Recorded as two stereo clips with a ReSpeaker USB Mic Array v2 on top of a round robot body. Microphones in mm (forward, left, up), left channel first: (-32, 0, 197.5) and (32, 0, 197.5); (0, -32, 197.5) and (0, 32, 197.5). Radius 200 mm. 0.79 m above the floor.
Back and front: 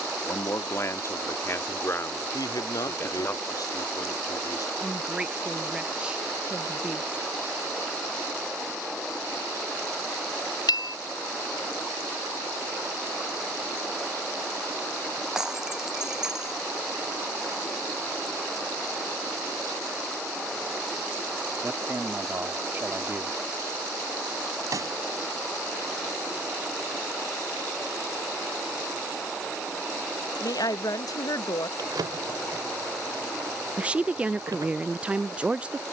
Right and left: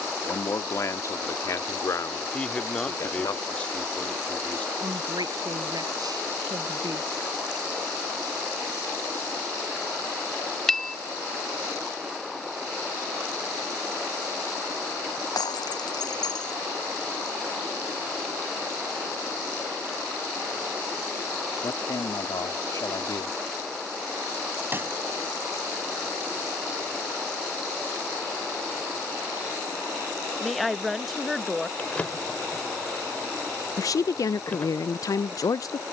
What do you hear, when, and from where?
0.2 s a man speaking: 140° right; by 3.3 s 125° right
2.3 s a man speaking: 160° right
4.8 s a woman speaking: 75° left
10.7 s a bell: 175° right
15.3 s breaking glass: 80° right
21.6 s a man speaking: 60° right
24.7 s a pop: 30° left
30.4 s a woman speaking: straight behind
31.8 s a drawer: 20° right
33.8 s a woman speaking: 70° right